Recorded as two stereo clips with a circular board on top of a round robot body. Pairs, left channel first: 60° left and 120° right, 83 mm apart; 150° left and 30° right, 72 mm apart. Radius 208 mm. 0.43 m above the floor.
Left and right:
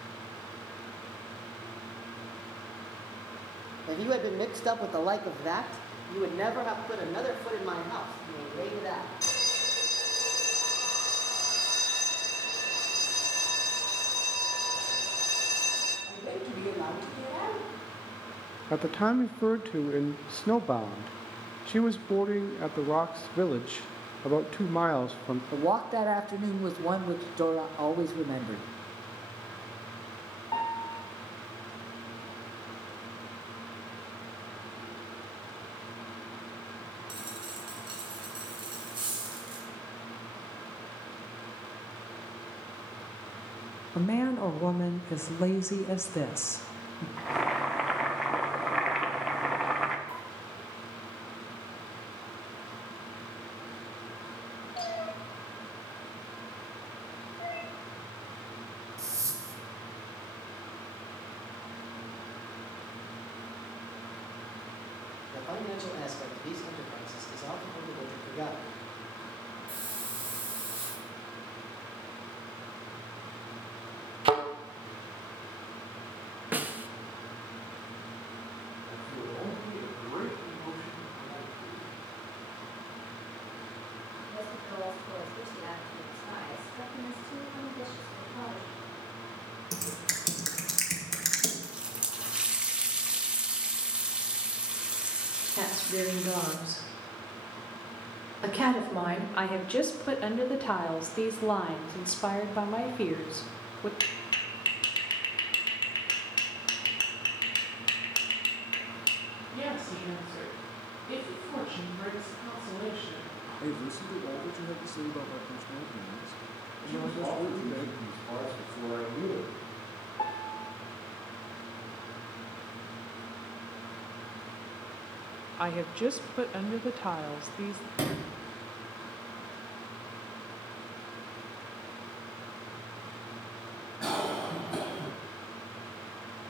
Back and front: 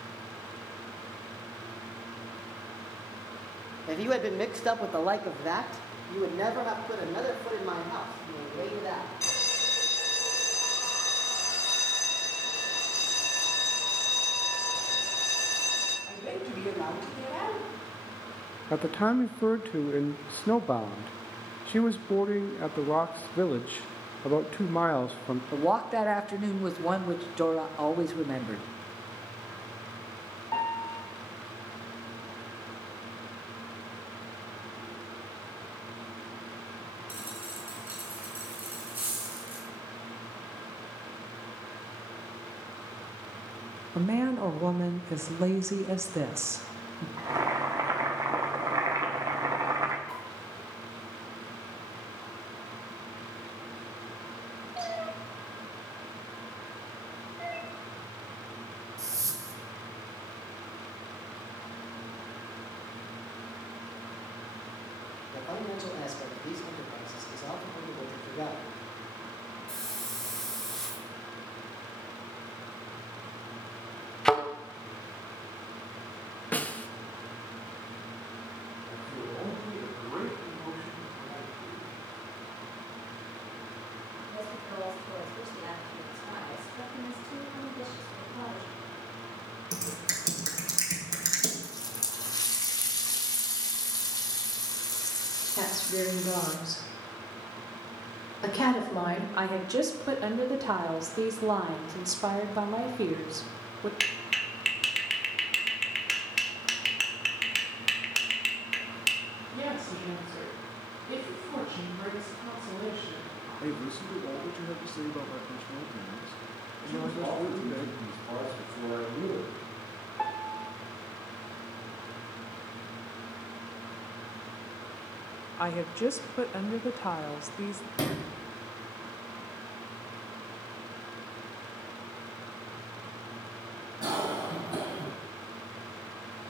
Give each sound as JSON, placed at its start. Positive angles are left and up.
{"t": 3.9, "sound": "a man speaking", "azimuth_deg": -130, "distance_m": 1.2}
{"t": 9.2, "sound": "a bell", "azimuth_deg": 105, "distance_m": 2.0}
{"t": 16.1, "sound": "a woman speaking", "azimuth_deg": -140, "distance_m": 4.5}
{"t": 18.7, "sound": "a man speaking", "azimuth_deg": 120, "distance_m": 0.8}
{"t": 25.5, "sound": "a man speaking", "azimuth_deg": -110, "distance_m": 1.0}
{"t": 30.5, "sound": "a piano", "azimuth_deg": 105, "distance_m": 2.0}
{"t": 37.1, "sound": "a dropped coin", "azimuth_deg": -95, "distance_m": 2.0}
{"t": 44.0, "sound": "a woman speaking", "azimuth_deg": 10, "distance_m": 1.0}
{"t": 47.2, "sound": "boiling", "azimuth_deg": -30, "distance_m": 1.6}
{"t": 50.1, "sound": "a pop", "azimuth_deg": -130, "distance_m": 4.0}
{"t": 54.8, "sound": "a cat meowing", "azimuth_deg": 40, "distance_m": 1.0}
{"t": 59.0, "sound": "a whoosh", "azimuth_deg": -70, "distance_m": 1.4}
{"t": 65.3, "sound": "a man speaking", "azimuth_deg": 140, "distance_m": 3.5}
{"t": 69.7, "sound": "a hiss", "azimuth_deg": -130, "distance_m": 3.5}
{"t": 74.2, "sound": "a thud", "azimuth_deg": -125, "distance_m": 0.7}
{"t": 76.5, "sound": "a snare drum", "azimuth_deg": -165, "distance_m": 0.9}
{"t": 78.9, "sound": "a man speaking", "azimuth_deg": -95, "distance_m": 4.5}
{"t": 84.3, "sound": "a woman speaking", "azimuth_deg": -50, "distance_m": 7.0}
{"t": 89.7, "sound": "typing on a keyboard", "azimuth_deg": -25, "distance_m": 2.0}
{"t": 91.6, "sound": "a running tap", "azimuth_deg": 165, "distance_m": 1.1}
{"t": 95.6, "sound": "a woman speaking", "azimuth_deg": 170, "distance_m": 2.0}
{"t": 99.3, "sound": "a woman speaking", "azimuth_deg": -10, "distance_m": 1.6}
{"t": 104.0, "sound": "a clap", "azimuth_deg": 60, "distance_m": 1.5}
{"t": 109.5, "sound": "a woman speaking", "azimuth_deg": -55, "distance_m": 6.0}
{"t": 113.6, "sound": "a man speaking", "azimuth_deg": 90, "distance_m": 1.6}
{"t": 116.9, "sound": "a man speaking", "azimuth_deg": -50, "distance_m": 6.0}
{"t": 120.2, "sound": "a piano", "azimuth_deg": 65, "distance_m": 1.4}
{"t": 125.6, "sound": "a woman speaking", "azimuth_deg": 175, "distance_m": 0.8}
{"t": 128.0, "sound": "a sliding door", "azimuth_deg": 180, "distance_m": 2.5}
{"t": 134.0, "sound": "a cough", "azimuth_deg": -25, "distance_m": 5.0}